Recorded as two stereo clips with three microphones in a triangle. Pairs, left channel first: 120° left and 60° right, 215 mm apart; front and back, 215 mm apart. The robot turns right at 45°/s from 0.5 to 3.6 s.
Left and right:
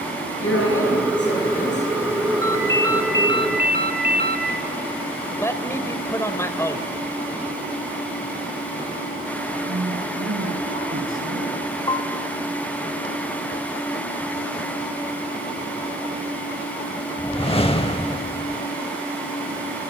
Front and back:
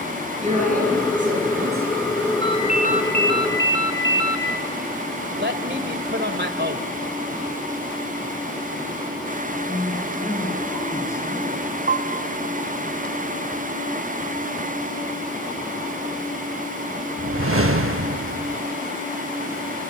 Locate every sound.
0.4 s a woman speaking: 120° left, 10 m; by 1.9 s 175° right, 10 m
2.4 s a ringtone: 70° right, 3.5 m; by 4.6 s 15° right, 3.5 m
5.4 s a man speaking: 165° right, 2 m
9.6 s a woman speaking: 75° right, 8 m
11.9 s a piano: straight behind, 0.5 m
17.2 s a whoosh: straight behind, 0.5 m